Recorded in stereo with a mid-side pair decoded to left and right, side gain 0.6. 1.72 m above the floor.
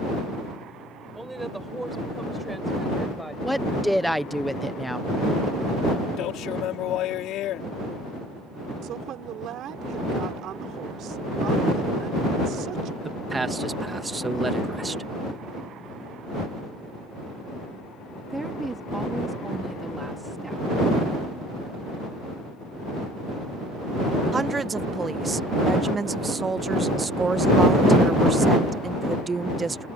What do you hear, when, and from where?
1.1 s a woman speaking: 15° right; by 3.3 s 5° right
3.4 s a woman speaking: straight ahead
6.2 s a man speaking: 60° left
8.8 s a woman speaking: 60° right
13.0 s a man speaking: 20° right
18.3 s a woman speaking: 15° right
24.3 s a woman speaking: 25° right